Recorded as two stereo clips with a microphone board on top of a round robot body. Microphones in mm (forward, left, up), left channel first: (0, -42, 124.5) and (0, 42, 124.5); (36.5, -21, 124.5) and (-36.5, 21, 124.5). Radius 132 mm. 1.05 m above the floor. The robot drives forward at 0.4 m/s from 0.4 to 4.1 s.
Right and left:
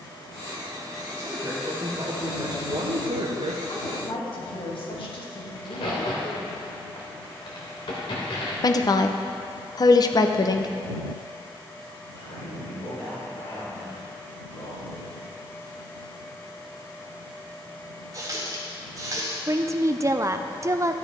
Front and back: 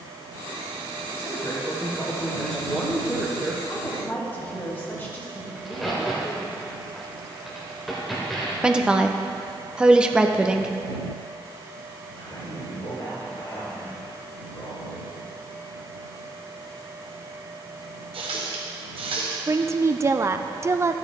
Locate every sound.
1.2 s a man speaking: 30° left, 1.4 m; by 3.6 s 75° left, 0.7 m
3.7 s a woman speaking: 95° right, 1.9 m; by 6.5 s 100° right, 1.9 m
5.5 s a crack: 120° right, 1.1 m
8.6 s a woman speaking: 130° right, 0.6 m
12.2 s a man speaking: 70° right, 3 m
18.1 s a running tap: 145° left, 1.2 m
19.5 s a woman speaking: 115° left, 0.5 m